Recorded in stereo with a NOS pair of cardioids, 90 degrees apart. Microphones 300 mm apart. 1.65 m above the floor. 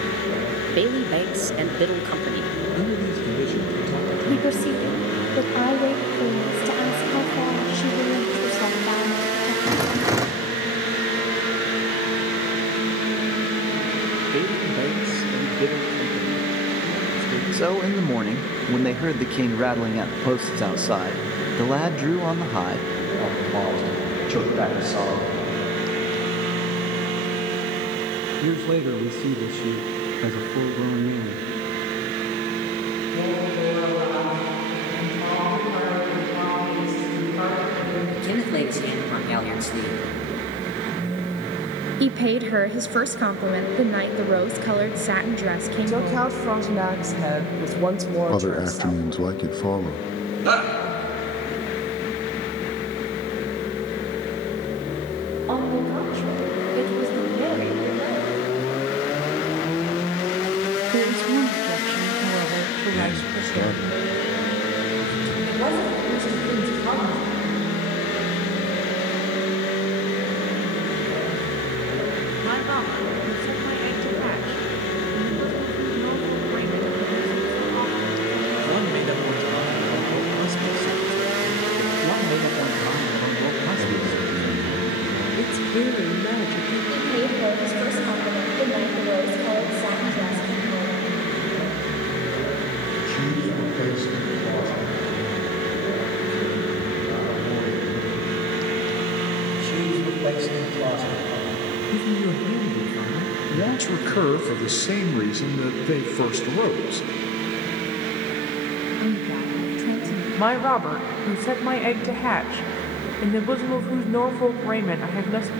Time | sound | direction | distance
0.8 | a woman speaking | 50° right | 0.6 m
2.8 | a man speaking | 35° left | 2.0 m
4.3 | a woman speaking | 25° left | 2.5 m
9.7 | a rattle | 10° right | 0.8 m
14.3 | a woman speaking | 30° right | 1.3 m
17.5 | a man speaking | 5° right | 0.9 m
23.2 | a man speaking | 5° right | 9 m
28.4 | a man speaking | 70° right | 0.6 m
33.1 | a woman speaking | 70° left | 8 m
38.1 | a man speaking | 35° left | 3.5 m
42.0 | a woman speaking | 40° right | 0.5 m
45.9 | a woman speaking | 10° right | 1.4 m
48.3 | a man speaking | 15° left | 0.6 m
50.5 | a shout | 60° right | 4 m
55.5 | a woman speaking | 10° right | 8 m
60.9 | a woman speaking | 45° right | 1.1 m
62.9 | a man speaking | 40° left | 1.2 m
65.5 | a woman speaking | 5° left | 7.5 m
72.4 | a woman speaking | 50° right | 2 m
78.7 | a man speaking | 45° right | 2.0 m
82.0 | a man speaking | 70° right | 1.3 m
83.8 | a man speaking | 40° right | 4 m
85.4 | a woman speaking | 30° left | 1.0 m
86.9 | a woman speaking | 15° right | 8 m
93.0 | a man speaking | 30° left | 7 m
99.5 | a man speaking | 20° right | 6.5 m
101.9 | a man speaking | 55° left | 2.0 m
103.5 | a man speaking | 35° left | 1.3 m
109.0 | a woman speaking | 60° right | 1.9 m
110.4 | a woman speaking | 5° left | 1.7 m